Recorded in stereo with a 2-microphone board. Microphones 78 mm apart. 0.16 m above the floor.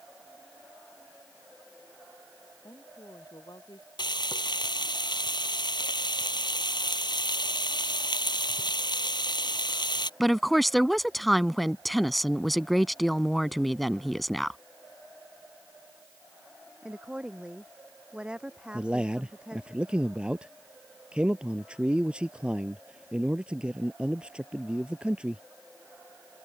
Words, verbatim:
Then pour into a well-greased... But of course, there was a time when Tennyson was a great deal more to me than he is now. And accordingly, whatever the lad, after looking about, came upon a tree which he climbed in order to get an unobstructed view of the country.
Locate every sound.
2.6 s a woman speaking: 65° left (ahead or behind)
4.0 s frying: 70° left (ahead or behind)
10.2 s a woman speaking: centre (ahead or behind)
16.8 s a woman speaking: 10° right (ahead or behind)
18.7 s a man speaking: 15° right (ahead or behind)